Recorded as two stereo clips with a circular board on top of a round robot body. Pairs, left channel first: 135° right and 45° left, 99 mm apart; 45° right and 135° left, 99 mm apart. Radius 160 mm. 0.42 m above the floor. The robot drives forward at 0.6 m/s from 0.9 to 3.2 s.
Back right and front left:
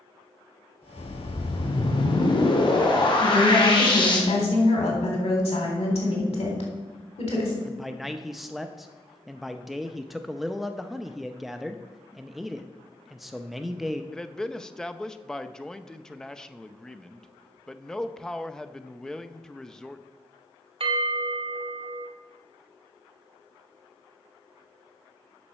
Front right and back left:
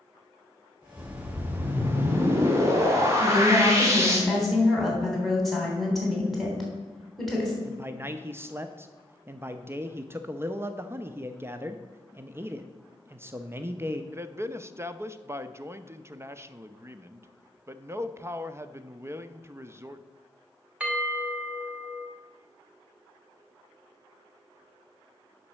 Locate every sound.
1.0 s a whoosh: 150° right, 1.4 m; by 4.2 s 170° right, 2.5 m
3.2 s a woman speaking: 135° right, 3.5 m
7.7 s a man speaking: 130° left, 0.8 m
14.1 s a man speaking: 150° left, 0.7 m
20.8 s a bell: 60° left, 2 m